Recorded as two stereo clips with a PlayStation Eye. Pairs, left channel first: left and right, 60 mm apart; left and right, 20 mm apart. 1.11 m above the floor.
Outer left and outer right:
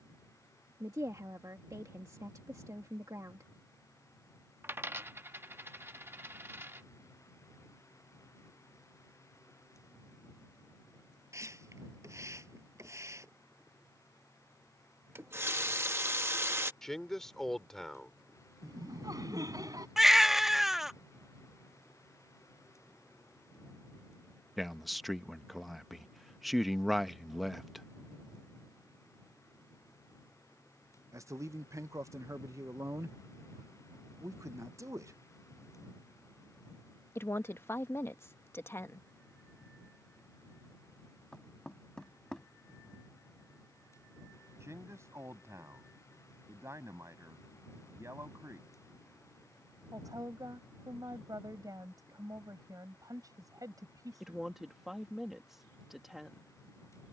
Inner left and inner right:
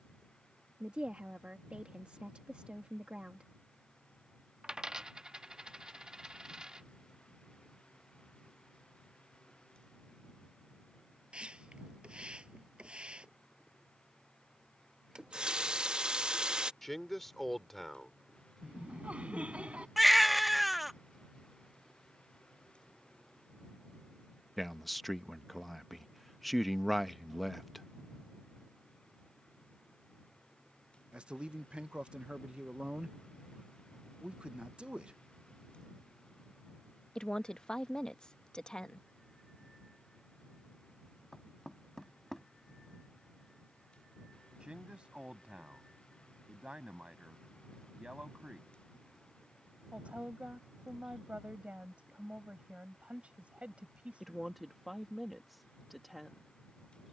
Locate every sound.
0.8 s a woman speaking: 70° right (ahead or behind)
4.6 s a dropped coin: 40° right (ahead or behind)
11.3 s a splash: 55° right (ahead or behind)
15.2 s a running tap: 45° right (ahead or behind)
16.8 s a man speaking: 5° left (ahead or behind)
18.6 s laughter: 80° right
20.0 s a baby crying: 5° right (ahead or behind)
24.6 s a man speaking: centre (ahead or behind)
31.1 s a man speaking: 60° right (ahead or behind)
37.1 s a woman speaking: 45° left (ahead or behind)
41.3 s knocking: 10° left (ahead or behind)
44.6 s a man speaking: 50° right (ahead or behind)
49.9 s a woman speaking: 80° right
54.2 s a woman speaking: 5° right (ahead or behind)